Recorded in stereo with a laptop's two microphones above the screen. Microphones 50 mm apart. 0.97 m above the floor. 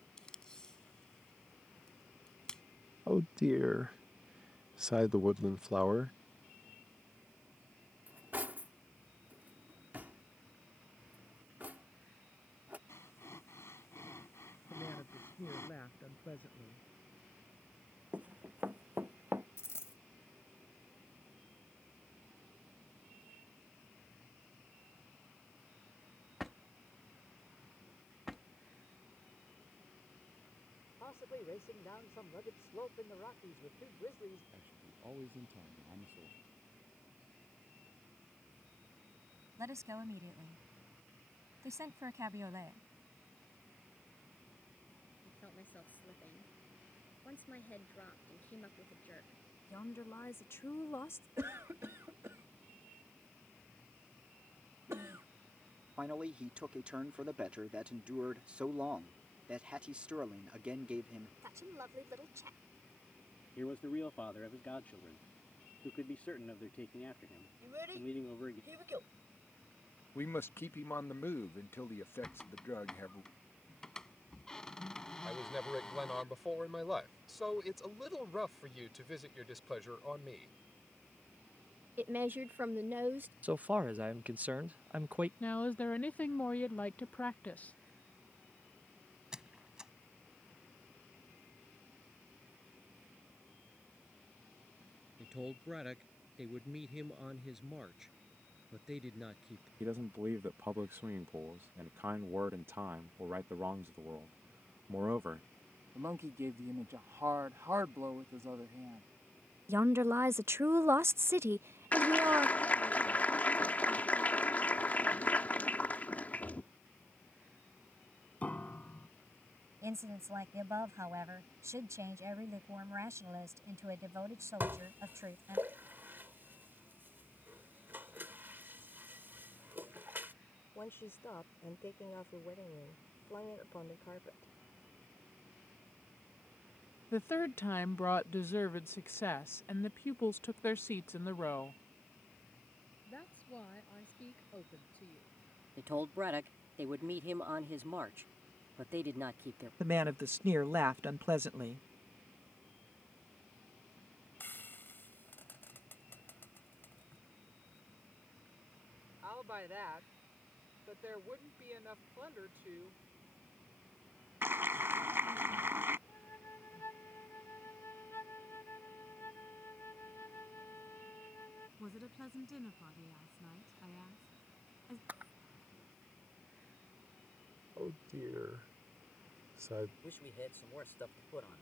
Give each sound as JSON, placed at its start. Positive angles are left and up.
{"t": 0.2, "sound": "tape being pulled", "side_deg": 15}
{"t": 3.1, "sound": "a man speaking", "side_deg": -15}
{"t": 8.1, "sound": "cutlery clinking", "side_deg": -35}
{"t": 12.9, "sound": "breathing", "side_deg": 65}
{"t": 14.7, "sound": "a man speaking", "side_deg": 35}
{"t": 18.1, "sound": "running footsteps", "side_deg": -30}
{"t": 19.6, "sound": "a dropped coin", "side_deg": 60}
{"t": 26.4, "sound": "a drawer", "side_deg": 0}
{"t": 31.0, "sound": "a man speaking", "side_deg": 60}
{"t": 34.5, "sound": "a man speaking", "side_deg": -40}
{"t": 39.6, "sound": "a woman speaking", "side_deg": -85}
{"t": 45.2, "sound": "a woman speaking", "side_deg": 35}
{"t": 49.7, "sound": "a woman speaking", "side_deg": 60}
{"t": 51.4, "sound": "a cough", "side_deg": -75}
{"t": 56.0, "sound": "a man speaking", "side_deg": -25}
{"t": 61.4, "sound": "a woman speaking", "side_deg": -80}
{"t": 63.6, "sound": "a man speaking", "side_deg": 30}
{"t": 67.6, "sound": "a child speaking", "side_deg": -70}
{"t": 70.2, "sound": "a man speaking", "side_deg": 55}
{"t": 72.2, "sound": "a squeak", "side_deg": 15}
{"t": 75.2, "sound": "a man speaking", "side_deg": 0}
{"t": 82.0, "sound": "a woman speaking", "side_deg": -40}
{"t": 83.4, "sound": "a man speaking", "side_deg": -30}
{"t": 85.4, "sound": "a woman speaking", "side_deg": 35}
{"t": 89.3, "sound": "a squeak", "side_deg": -15}
{"t": 95.2, "sound": "a man speaking", "side_deg": -10}
{"t": 99.8, "sound": "a man speaking", "side_deg": -50}
{"t": 106.0, "sound": "a woman speaking", "side_deg": -65}
{"t": 109.7, "sound": "a woman speaking", "side_deg": -55}
{"t": 111.9, "sound": "a clap", "side_deg": 35}
{"t": 118.4, "sound": "a piano", "side_deg": 30}
{"t": 119.8, "sound": "a woman speaking", "side_deg": -80}
{"t": 124.6, "sound": "dishes clattering", "side_deg": -45}
{"t": 130.8, "sound": "a woman speaking", "side_deg": 55}
{"t": 137.1, "sound": "a woman speaking", "side_deg": 55}
{"t": 143.1, "sound": "a woman speaking", "side_deg": 30}
{"t": 145.8, "sound": "a man speaking", "side_deg": -50}
{"t": 149.8, "sound": "a man speaking", "side_deg": -50}
{"t": 154.4, "sound": "frying", "side_deg": 45}
{"t": 159.2, "sound": "a woman speaking", "side_deg": -40}
{"t": 164.4, "sound": "a clap", "side_deg": -45}
{"t": 166.1, "sound": "a flute", "side_deg": 55}
{"t": 171.8, "sound": "a woman speaking", "side_deg": 5}
{"t": 175.1, "sound": "a camera shutter", "side_deg": -35}
{"t": 177.8, "sound": "a man speaking", "side_deg": -70}
{"t": 180.0, "sound": "a man speaking", "side_deg": 45}